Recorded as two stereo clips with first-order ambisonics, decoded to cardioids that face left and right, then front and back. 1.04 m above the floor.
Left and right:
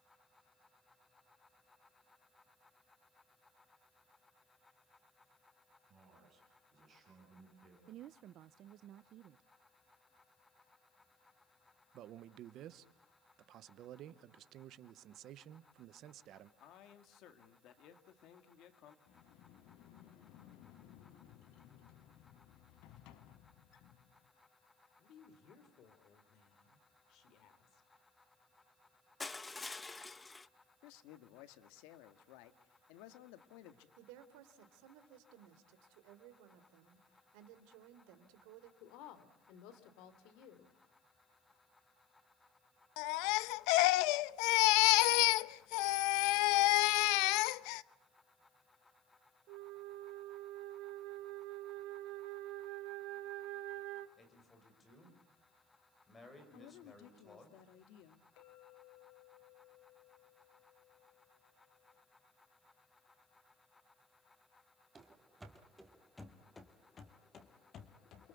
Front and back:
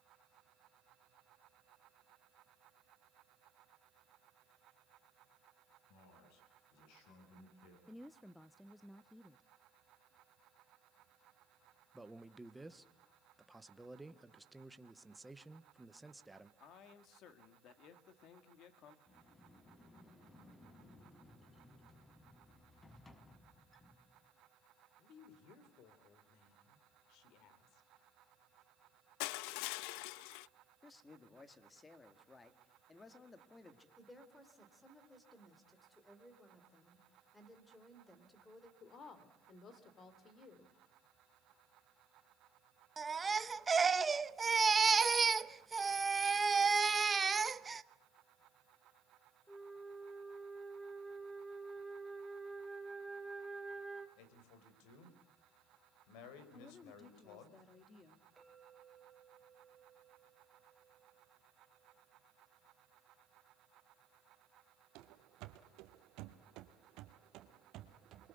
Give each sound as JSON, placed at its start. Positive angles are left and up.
{"t": 5.9, "sound": "a man speaking", "azimuth_deg": -30, "distance_m": 9.0}
{"t": 7.9, "sound": "a woman speaking", "azimuth_deg": -90, "distance_m": 0.5}
{"t": 11.9, "sound": "a man speaking", "azimuth_deg": -100, "distance_m": 0.9}
{"t": 16.6, "sound": "a man speaking", "azimuth_deg": 45, "distance_m": 2.0}
{"t": 19.1, "sound": "a sliding door", "azimuth_deg": 80, "distance_m": 1.6}
{"t": 25.0, "sound": "a woman speaking", "azimuth_deg": 40, "distance_m": 3.5}
{"t": 29.2, "sound": "crushing", "azimuth_deg": 10, "distance_m": 0.6}
{"t": 30.8, "sound": "a man speaking", "azimuth_deg": 80, "distance_m": 1.7}
{"t": 34.0, "sound": "a woman speaking", "azimuth_deg": -85, "distance_m": 3.0}
{"t": 38.8, "sound": "a woman speaking", "azimuth_deg": 65, "distance_m": 3.0}
{"t": 43.0, "sound": "a baby crying", "azimuth_deg": 110, "distance_m": 0.7}
{"t": 49.5, "sound": "a flute", "azimuth_deg": -100, "distance_m": 1.4}
{"t": 54.2, "sound": "a man speaking", "azimuth_deg": 15, "distance_m": 5.5}
{"t": 56.5, "sound": "a woman speaking", "azimuth_deg": 70, "distance_m": 1.9}
{"t": 58.4, "sound": "a clink", "azimuth_deg": 105, "distance_m": 4.0}
{"t": 65.0, "sound": "running footsteps", "azimuth_deg": -160, "distance_m": 2.5}